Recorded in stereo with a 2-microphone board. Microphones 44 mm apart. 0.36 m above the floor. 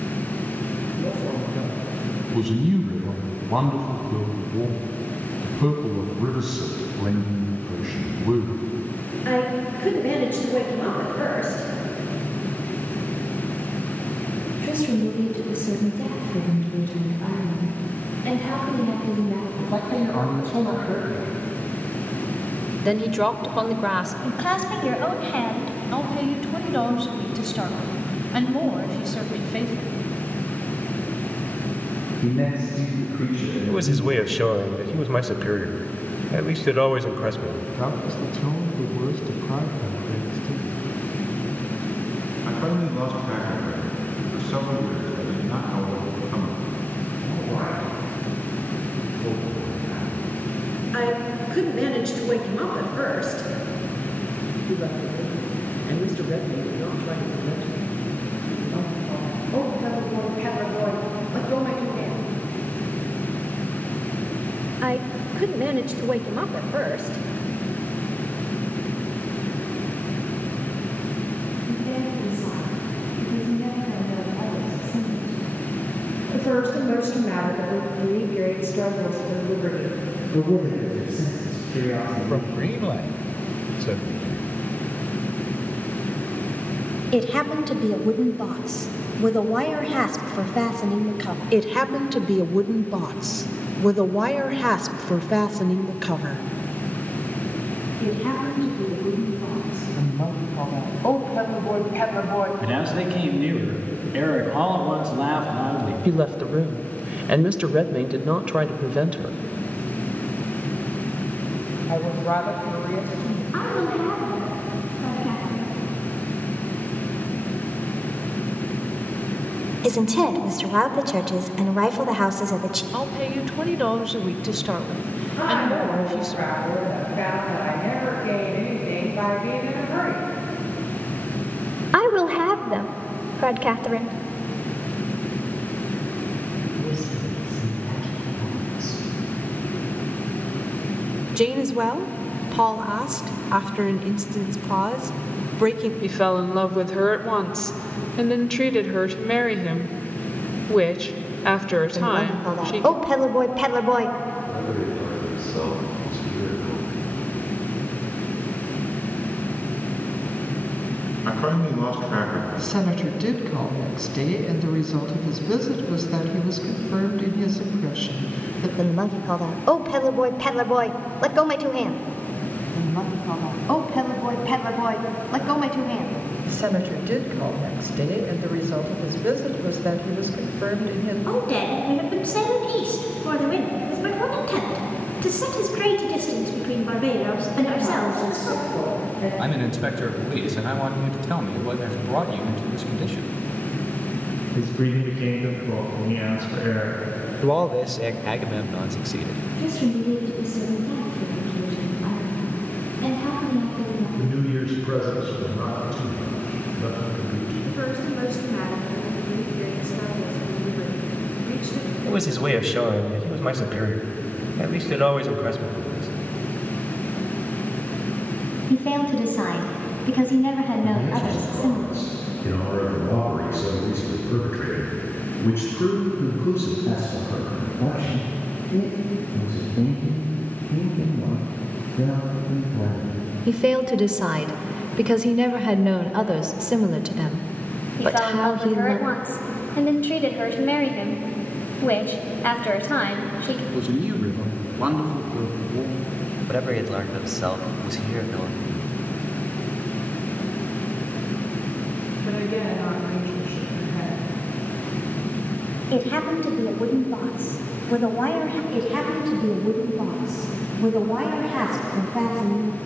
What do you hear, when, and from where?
1.0 s a man speaking: 75° left (ahead or behind), 6 m
2.3 s a man speaking: 5° right (ahead or behind), 2.5 m
9.2 s a woman speaking: 50° left (ahead or behind), 8 m
14.6 s a woman speaking: 55° left (ahead or behind), 6 m
19.6 s a man speaking: 50° left (ahead or behind), 2.5 m
22.9 s a woman speaking: centre (ahead or behind), 1.4 m
24.2 s a woman speaking: 30° left (ahead or behind), 2.5 m
25.9 s a woman speaking: 15° left (ahead or behind), 2.5 m
32.2 s a man speaking: 60° left (ahead or behind), 5 m
33.7 s a man speaking: centre (ahead or behind), 1.4 m
37.8 s a man speaking: 25° left (ahead or behind), 2.5 m
42.5 s a man speaking: 5° left (ahead or behind), 3.5 m
47.2 s a man speaking: 70° left (ahead or behind), 7 m
50.9 s a woman speaking: 15° left (ahead or behind), 5.5 m
54.7 s a woman speaking: 40° left (ahead or behind), 5 m
58.5 s a woman speaking: 40° left (ahead or behind), 6 m
64.8 s a woman speaking: 35° right (ahead or behind), 1.0 m
71.7 s a woman speaking: 60° left (ahead or behind), 3 m
76.3 s a woman speaking: 50° left (ahead or behind), 6 m
80.3 s a man speaking: 60° left (ahead or behind), 5 m
82.3 s a man speaking: 30° left (ahead or behind), 1.5 m
87.1 s a woman speaking: 15° left (ahead or behind), 1.8 m
91.5 s a woman speaking: 5° left (ahead or behind), 1.1 m
98.0 s a woman speaking: 45° left (ahead or behind), 3 m
100.0 s a woman speaking: 55° left (ahead or behind), 2.5 m
102.6 s a man speaking: 20° right (ahead or behind), 3.5 m
106.0 s a woman speaking: 30° right (ahead or behind), 1.1 m
111.9 s a woman speaking: 60° left (ahead or behind), 1.5 m
113.5 s a woman speaking: 30° left (ahead or behind), 3.5 m
119.8 s a woman speaking: 10° right (ahead or behind), 1.3 m
122.9 s a woman speaking: 10° right (ahead or behind), 0.9 m
125.4 s a woman speaking: 70° left (ahead or behind), 7.5 m
131.9 s a woman speaking: 30° right (ahead or behind), 1.0 m
136.6 s a woman speaking: 30° left (ahead or behind), 8 m
141.4 s a woman speaking: 20° right (ahead or behind), 0.8 m
146.0 s a woman speaking: 10° left (ahead or behind), 1.1 m
151.9 s a woman speaking: 15° right (ahead or behind), 1.4 m
154.5 s a man speaking: 55° left (ahead or behind), 9.5 m
161.2 s a man speaking: 45° left (ahead or behind), 4.5 m
162.6 s a woman speaking: 15° left (ahead or behind), 2.5 m
168.8 s a woman speaking: 15° left (ahead or behind), 1.0 m
172.8 s a woman speaking: 25° left (ahead or behind), 2.5 m
176.5 s a woman speaking: 55° right (ahead or behind), 1.6 m
181.3 s a woman speaking: 35° left (ahead or behind), 4.5 m
187.6 s a woman speaking: 65° left (ahead or behind), 5 m
189.4 s a man speaking: 10° right (ahead or behind), 2.5 m
194.6 s a man speaking: 60° left (ahead or behind), 3.5 m
197.4 s a man speaking: centre (ahead or behind), 0.9 m
199.6 s a woman speaking: 65° left (ahead or behind), 4.5 m
204.2 s a man speaking: 20° left (ahead or behind), 4.5 m
207.7 s a woman speaking: 35° left (ahead or behind), 4.5 m
212.1 s a man speaking: 10° right (ahead or behind), 2 m
218.7 s a woman speaking: 45° left (ahead or behind), 3.5 m
220.8 s a man speaking: 75° left (ahead or behind), 5.5 m
226.8 s a man speaking: 75° left (ahead or behind), 5.5 m
233.5 s a woman speaking: 20° right (ahead or behind), 1.3 m
238.0 s a woman speaking: 55° left (ahead or behind), 2 m
243.7 s a man speaking: 30° right (ahead or behind), 3.5 m
246.5 s a man speaking: 5° right (ahead or behind), 1.6 m
252.2 s a woman speaking: 65° left (ahead or behind), 4 m
255.9 s a woman speaking: 55° left (ahead or behind), 2.5 m
258.7 s a woman speaking: centre (ahead or behind), 3 m